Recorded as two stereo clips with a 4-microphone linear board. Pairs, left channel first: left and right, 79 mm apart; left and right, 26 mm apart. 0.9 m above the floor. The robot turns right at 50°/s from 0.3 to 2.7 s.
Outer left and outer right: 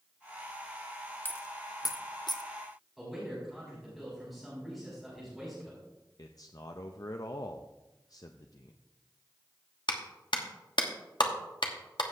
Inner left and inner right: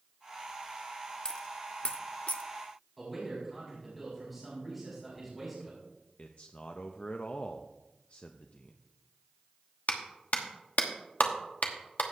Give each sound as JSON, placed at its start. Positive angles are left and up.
{"t": 1.2, "sound": "a dropped coin", "side_deg": 25, "distance_m": 0.7}
{"t": 3.0, "sound": "a man speaking", "side_deg": 0, "distance_m": 5.5}
{"t": 6.2, "sound": "a man speaking", "side_deg": 50, "distance_m": 0.5}
{"t": 9.9, "sound": "a clap", "side_deg": 70, "distance_m": 1.1}